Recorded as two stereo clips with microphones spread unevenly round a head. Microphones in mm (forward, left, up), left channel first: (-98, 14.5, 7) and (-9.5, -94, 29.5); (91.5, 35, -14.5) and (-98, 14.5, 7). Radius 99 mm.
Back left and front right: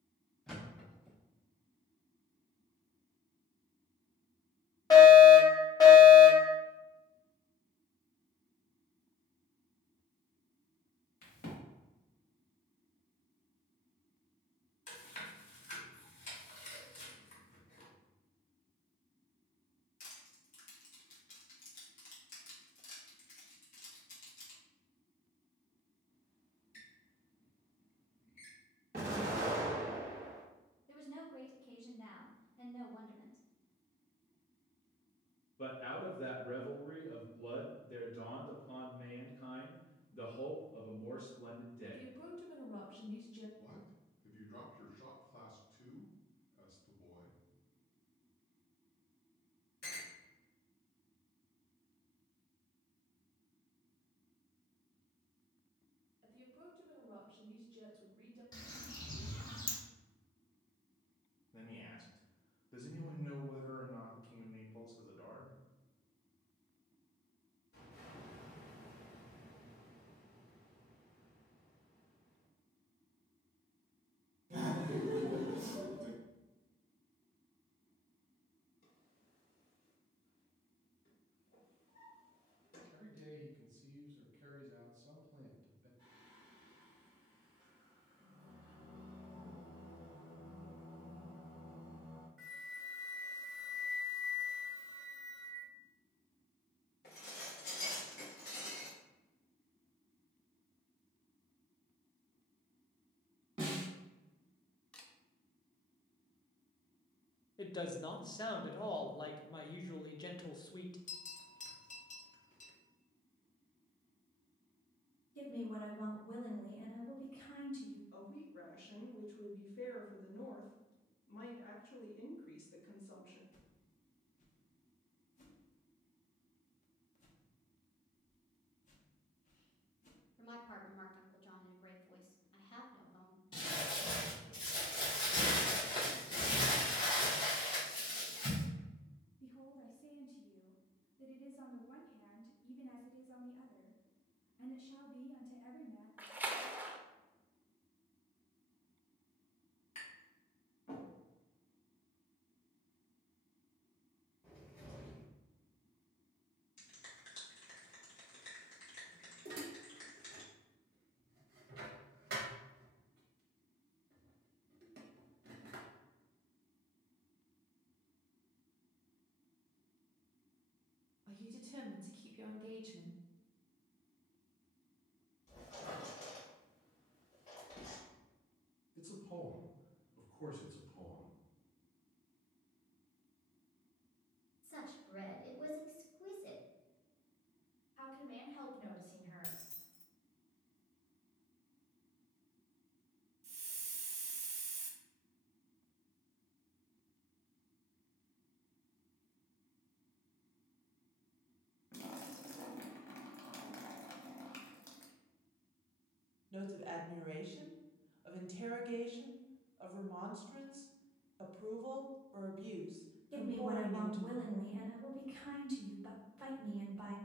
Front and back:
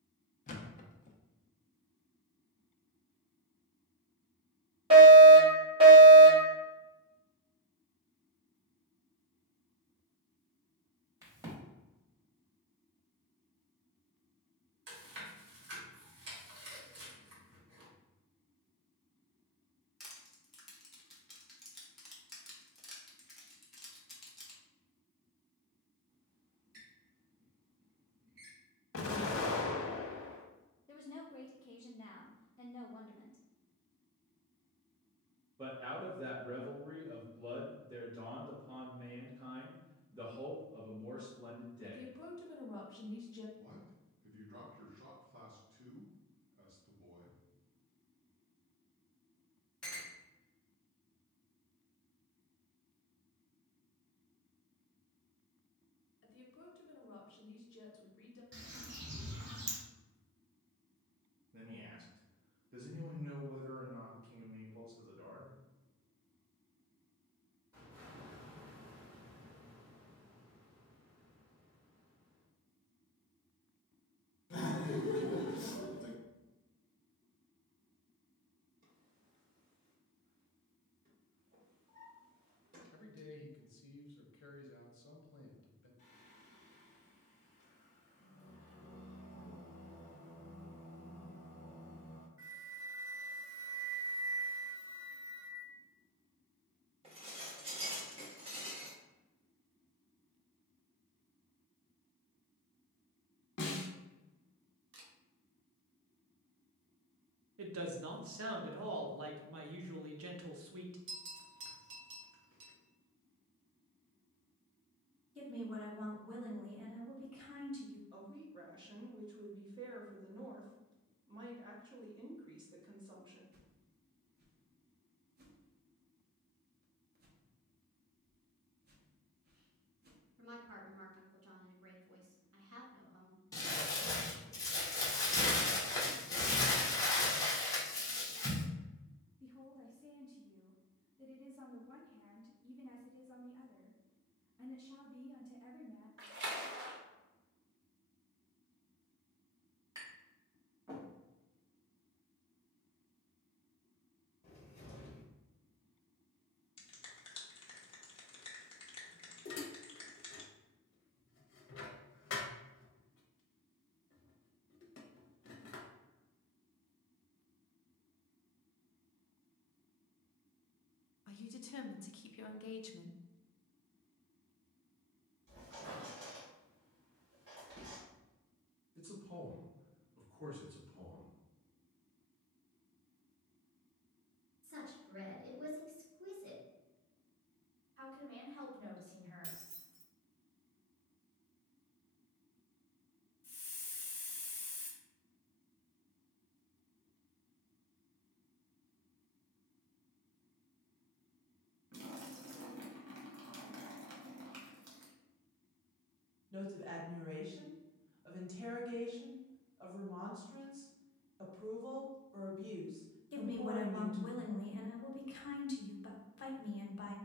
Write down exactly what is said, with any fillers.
and no wonderment. But out of that revelry of blood there dawned upon mankind the hope of a more splendid day. The approach of an eruption is just... What? Have you dropped your shot flask too? Asked the boy. At the approach of an eruption, these jets would redouble... Then he asked, does anyone know whether or not the king of Naples has a daughter? Every day he conceives or carries out some plan to benefit. It does not sound at all like my usually gentle, sweet... Give me what I want willingly, and I will be kind to you. A wheat ration, which would be fair for the North, might actually increase the consumption. For my part, remarked Uncle John in a grave voice, I have no home. Behold, I say unto you, that it is on the one hand, even as it is on the other, and it shall be unto every man. Are you determined to keep your engagement? It's a poem. Of course it's a poem. Such bread, it was exquisite. How can a man help noticing her? Notes of admiration, of interrogation, of remonstrance, approval, or abuse. Give me what I want willingly, and I will be kind to you, but fight me and by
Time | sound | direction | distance
0.5 | a thud | 30° left | 0.5 m
4.9 | a fire alarm | 135° left | 1.7 m
11.2 | a crack | 120° left | 1.4 m
14.9 | chewing | 160° left | 1.8 m
20.0 | crushing | 95° left | 1.2 m
26.1 | a squeak | 170° left | 1.9 m
28.9 | an explosion | 10° right | 0.9 m
30.9 | a woman speaking | 75° left | 0.6 m
35.6 | a man speaking | 115° left | 1.1 m
41.8 | a woman speaking | 75° left | 1.2 m
43.6 | a man speaking | 150° left | 1.1 m
49.8 | a clink | 95° left | 1.3 m
56.2 | a woman speaking | 15° left | 1.0 m
58.5 | a bird | 165° right | 1.1 m
61.5 | a man speaking | 165° left | 0.8 m
67.7 | an explosion | 115° left | 1.7 m
74.5 | laughter | straight ahead | 0.9 m
78.8 | a drawer | 145° left | 1.5 m
82.9 | a man speaking | straight ahead | 0.9 m
86.0 | singing | 60° left | 0.9 m
92.4 | a flute | 125° right | 0.9 m
97.0 | dishes clattering | 125° left | 1.3 m
103.6 | a snare drum | 10° right | 1.0 m
104.9 | a camera shutter | 155° right | 0.8 m
107.6 | a woman speaking | 175° right | 0.7 m
111.1 | a bell | 165° left | 0.8 m
115.3 | a woman speaking | 110° left | 1.9 m
118.1 | a woman speaking | 120° left | 1.3 m
123.5 | a whoosh | 160° left | 0.8 m
130.4 | a woman speaking | straight behind | 1.2 m
133.5 | crumpling | 75° left | 1.0 m
139.4 | a woman speaking | 105° left | 1.8 m
146.2 | a splash | 130° right | 0.7 m
149.9 | tapping | 110° left | 1.3 m
154.4 | a cupboard door | 50° left | 1.1 m
156.8 | a finger snap | 70° left | 0.9 m
159.4 | dishes clattering | 30° right | 0.7 m
171.3 | a woman speaking | 20° left | 0.5 m
175.5 | a squeak | 170° left | 1.3 m
178.9 | a man speaking | 125° left | 1.6 m
184.6 | a woman speaking | 145° left | 1.7 m
188.0 | a woman speaking | 155° left | 1.9 m
189.4 | keys jangling | straight behind | 1.1 m
193.4 | a hiss | 75° right | 0.7 m
201.9 | a splash | 165° right | 1.0 m
206.5 | a woman speaking | 100° right | 1.0 m
213.3 | a woman speaking | 35° left | 1.0 m